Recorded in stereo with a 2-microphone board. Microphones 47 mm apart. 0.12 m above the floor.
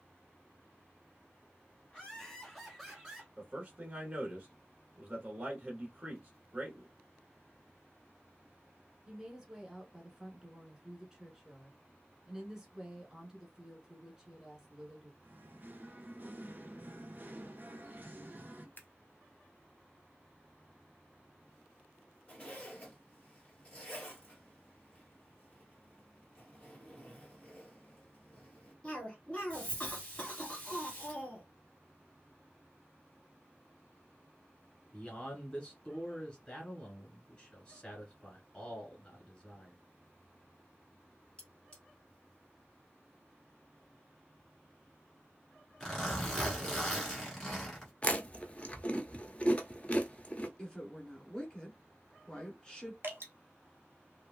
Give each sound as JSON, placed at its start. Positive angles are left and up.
{"t": 1.9, "sound": "laughter", "side_deg": 20, "distance_m": 2.0}
{"t": 3.4, "sound": "a man speaking", "side_deg": -20, "distance_m": 1.2}
{"t": 9.1, "sound": "a woman speaking", "side_deg": -15, "distance_m": 1.1}
{"t": 15.2, "sound": "singing", "side_deg": -40, "distance_m": 0.8}
{"t": 18.8, "sound": "scissors", "side_deg": 45, "distance_m": 0.7}
{"t": 22.3, "sound": "a zipper", "side_deg": 25, "distance_m": 1.9}
{"t": 28.8, "sound": "a cough", "side_deg": 20, "distance_m": 1.5}
{"t": 34.9, "sound": "a man speaking", "side_deg": 15, "distance_m": 1.5}
{"t": 41.4, "sound": "cutlery clinking", "side_deg": 20, "distance_m": 1.2}
{"t": 45.8, "sound": "a zipper", "side_deg": 10, "distance_m": 1.6}
{"t": 48.0, "sound": "chewing", "side_deg": 25, "distance_m": 0.6}
{"t": 50.6, "sound": "a woman speaking", "side_deg": 15, "distance_m": 1.1}
{"t": 53.0, "sound": "dripping", "side_deg": -50, "distance_m": 1.2}